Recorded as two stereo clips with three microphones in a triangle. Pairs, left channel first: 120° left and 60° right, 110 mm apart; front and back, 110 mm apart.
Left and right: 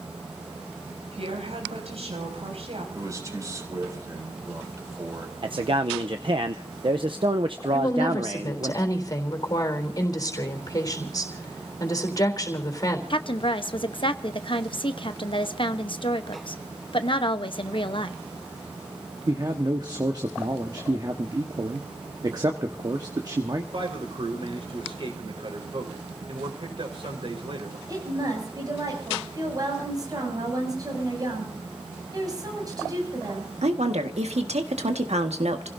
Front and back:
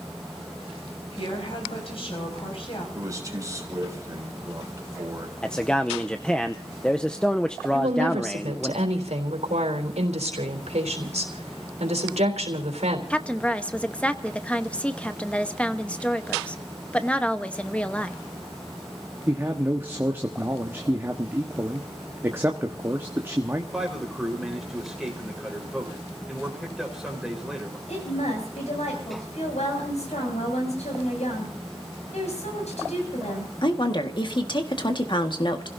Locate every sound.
1.1 s a woman speaking: 35° right, 6 m
3.0 s a man speaking: 120° right, 3.5 m
5.4 s a man speaking: 80° right, 0.7 m
7.7 s a woman speaking: 175° left, 3.5 m
13.1 s a woman speaking: 80° left, 1.0 m
19.3 s a man speaking: 110° right, 1.2 m
23.7 s a man speaking: 95° right, 4.5 m
27.9 s a woman speaking: 5° right, 7.5 m
33.6 s a woman speaking: 45° right, 1.7 m